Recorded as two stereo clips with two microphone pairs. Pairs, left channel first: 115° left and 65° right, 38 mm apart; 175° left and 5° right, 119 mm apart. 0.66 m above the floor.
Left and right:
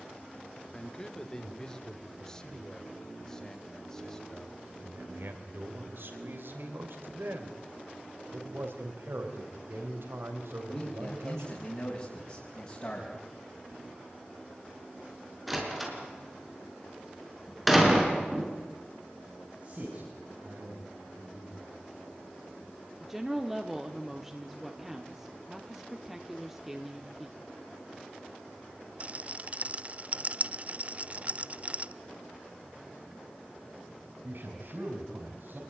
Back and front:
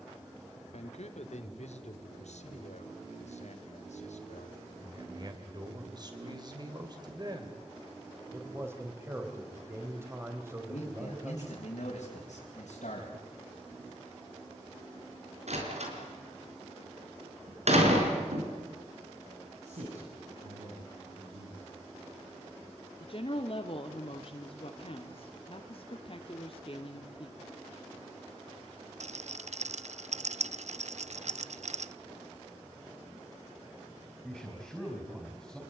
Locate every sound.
0.7 s a man speaking: straight behind, 1.8 m; by 4.6 s 175° right, 3.5 m
4.8 s a man speaking: 55° right, 3.5 m
8.3 s a man speaking: 70° right, 4 m
10.7 s a man speaking: 165° left, 4.5 m
15.5 s a door slam: 20° left, 5 m
19.6 s a man speaking: 10° right, 6 m
23.0 s a woman speaking: 155° right, 1.5 m
29.0 s a rattle: 10° right, 0.5 m
34.2 s a man speaking: 95° right, 4.5 m